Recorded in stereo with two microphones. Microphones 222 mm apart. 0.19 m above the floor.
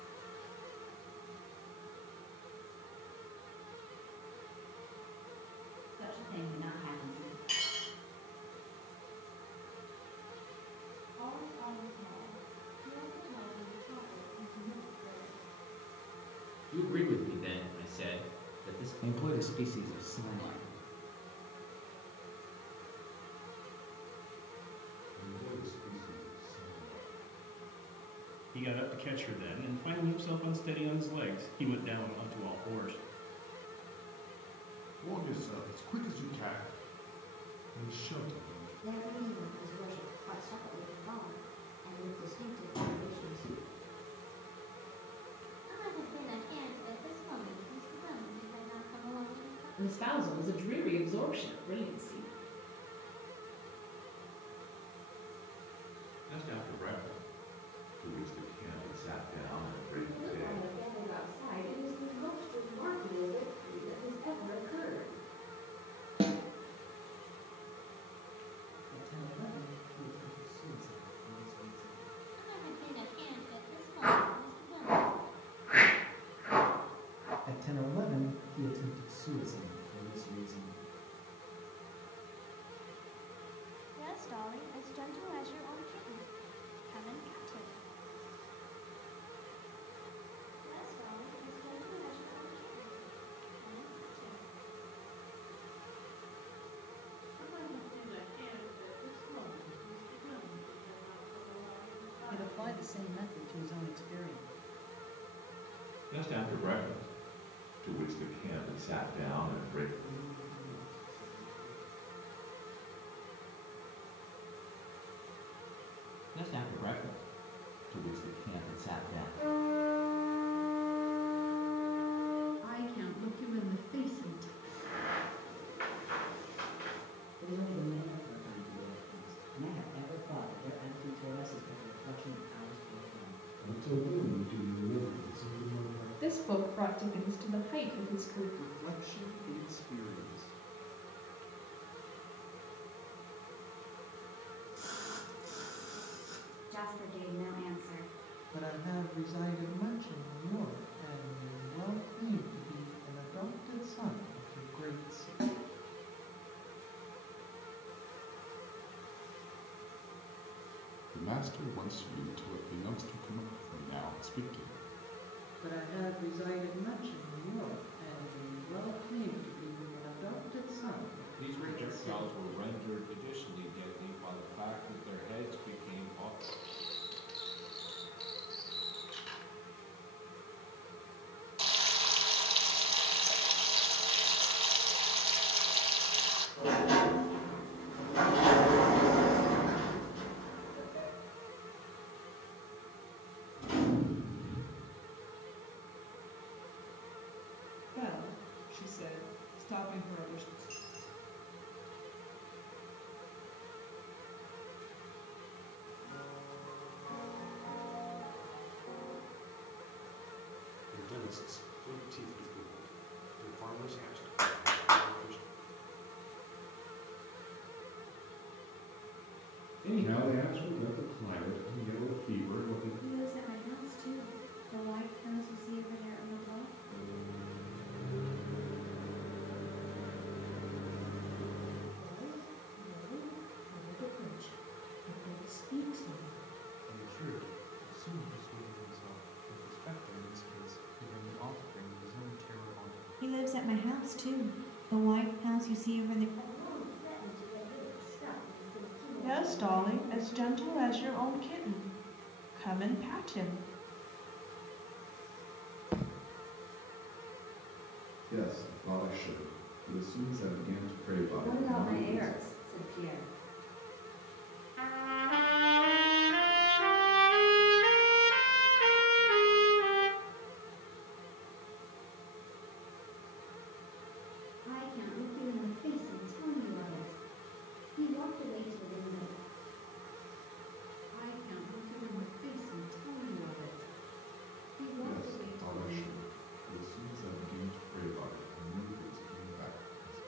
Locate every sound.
6.0 s a woman speaking: 40° right (ahead or behind), 1.7 m; by 7.4 s 15° right (ahead or behind), 1.4 m
7.5 s dishes clattering: centre (ahead or behind), 3 m
11.2 s a woman speaking: 20° right (ahead or behind), 4 m
16.7 s a man speaking: centre (ahead or behind), 2.5 m
19.0 s a man speaking: 25° left (ahead or behind), 1.4 m
25.2 s a man speaking: 35° left (ahead or behind), 3 m
28.5 s a man speaking: 40° right (ahead or behind), 1.3 m
35.0 s a man speaking: 25° left (ahead or behind), 1.6 m
38.8 s a woman speaking: 15° right (ahead or behind), 2 m
42.8 s breathing: 20° left (ahead or behind), 1.5 m
45.7 s a woman speaking: 15° right (ahead or behind), 1.4 m
49.8 s a woman speaking: 35° left (ahead or behind), 1.6 m
56.3 s a man speaking: 55° left (ahead or behind), 3.5 m
59.9 s a woman speaking: 40° right (ahead or behind), 4.5 m
66.2 s a snare drum: 25° right (ahead or behind), 0.6 m
68.9 s a man speaking: 50° left (ahead or behind), 2 m
72.4 s a woman speaking: 25° left (ahead or behind), 1.4 m
74.0 s a whoosh: 5° left (ahead or behind), 1.0 m
77.5 s a man speaking: 15° right (ahead or behind), 1.5 m
84.0 s a woman speaking: 5° left (ahead or behind), 1.1 m
90.6 s a woman speaking: 65° right (ahead or behind), 4.5 m
97.4 s a woman speaking: 75° left (ahead or behind), 4.5 m
102.3 s a man speaking: 5° right (ahead or behind), 1.1 m
106.1 s a man speaking: 50° right (ahead or behind), 3.5 m
110.0 s a man speaking: 75° right (ahead or behind), 4.5 m
116.3 s a man speaking: 25° left (ahead or behind), 1.1 m
119.4 s a trumpet: 45° left (ahead or behind), 2.5 m
122.6 s a woman speaking: 65° left (ahead or behind), 2.5 m
124.6 s a crack: 40° right (ahead or behind), 4 m
127.4 s a man speaking: 35° right (ahead or behind), 4 m
133.6 s a man speaking: 75° left (ahead or behind), 4.5 m
136.2 s a woman speaking: 10° left (ahead or behind), 1.3 m
138.6 s a man speaking: 15° left (ahead or behind), 1.6 m
144.5 s a splash: 60° left (ahead or behind), 1.6 m
146.7 s a woman speaking: 10° left (ahead or behind), 1.7 m
148.5 s a woman speaking: 15° left (ahead or behind), 1.3 m
155.4 s a snare drum: 55° right (ahead or behind), 1.6 m
161.1 s a man speaking: 25° left (ahead or behind), 1.2 m
165.6 s a woman speaking: 60° left (ahead or behind), 3.5 m
171.4 s a man speaking: 30° right (ahead or behind), 1.3 m
176.4 s cutlery clinking: 5° left (ahead or behind), 1.3 m
181.6 s frying: 25° right (ahead or behind), 0.7 m
186.6 s a sliding door: 75° left (ahead or behind), 3.5 m
193.6 s a gunshot: 75° left (ahead or behind), 4.5 m
197.9 s a woman speaking: 35° left (ahead or behind), 1.3 m
200.6 s a dropped coin: 40° left (ahead or behind), 2.5 m
206.0 s a piano: 30° left (ahead or behind), 1.9 m
210.9 s a man speaking: centre (ahead or behind), 1.9 m
214.4 s a clap: 10° left (ahead or behind), 1.2 m
219.8 s a man speaking: 40° left (ahead or behind), 1.8 m
223.0 s a woman speaking: 65° left (ahead or behind), 3.5 m
226.9 s a microwave: 60° left (ahead or behind), 4.5 m
232.0 s a woman speaking: 40° left (ahead or behind), 1.9 m
236.9 s a man speaking: 15° right (ahead or behind), 1.2 m
243.2 s a woman speaking: 30° right (ahead or behind), 1.2 m
246.4 s a woman speaking: 70° left (ahead or behind), 3.5 m
249.2 s a woman speaking: centre (ahead or behind), 1.5 m
255.9 s a thud: 10° right (ahead or behind), 0.6 m
258.3 s a man speaking: 55° right (ahead or behind), 3 m
261.3 s a woman speaking: 55° left (ahead or behind), 3.5 m
264.8 s a trumpet: 75° right (ahead or behind), 1.3 m
274.6 s a woman speaking: 50° left (ahead or behind), 2.5 m
281.1 s a woman speaking: 45° right (ahead or behind), 2 m
285.0 s a man speaking: 35° right (ahead or behind), 1.9 m